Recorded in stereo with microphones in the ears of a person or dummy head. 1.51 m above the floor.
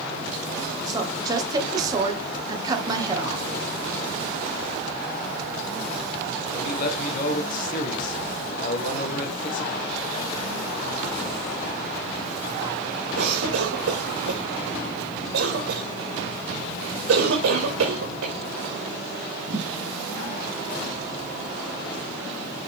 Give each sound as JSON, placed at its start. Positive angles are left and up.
{"t": 0.9, "sound": "a woman speaking", "side_deg": -25, "distance_m": 1.6}
{"t": 6.5, "sound": "a man speaking", "side_deg": 50, "distance_m": 2.0}
{"t": 13.2, "sound": "a cough", "side_deg": -80, "distance_m": 1.9}
{"t": 19.5, "sound": "a thud", "side_deg": -45, "distance_m": 4.0}